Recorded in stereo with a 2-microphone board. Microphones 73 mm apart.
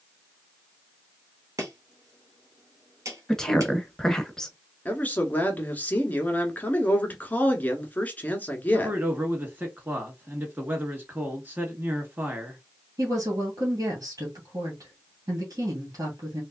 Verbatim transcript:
Or terror, perhaps. Ever so glad to have seen you, and I'm coming over to call again the first chance I get. Cover it over with a thick cloth, and if the weather is cold, set it near a fire. He was a welcome guest at the court, and the king talked with him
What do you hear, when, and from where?
1.6 s chopping: 50° right (ahead or behind), 2.5 m
3.3 s a woman speaking: 5° left (ahead or behind), 1.2 m
4.8 s a man speaking: 20° left (ahead or behind), 1.2 m
8.7 s a man speaking: 25° right (ahead or behind), 1.1 m
13.0 s a woman speaking: 50° right (ahead or behind), 2.0 m